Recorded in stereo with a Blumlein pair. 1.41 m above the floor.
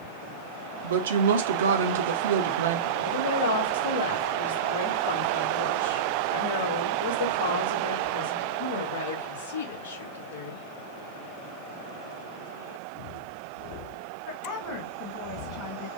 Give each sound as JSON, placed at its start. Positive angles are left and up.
{"t": 0.8, "sound": "a woman speaking", "azimuth_deg": -60, "distance_m": 0.7}
{"t": 3.0, "sound": "a woman speaking", "azimuth_deg": 65, "distance_m": 1.7}
{"t": 8.6, "sound": "a woman speaking", "azimuth_deg": 60, "distance_m": 1.4}
{"t": 14.2, "sound": "a woman speaking", "azimuth_deg": 30, "distance_m": 2.0}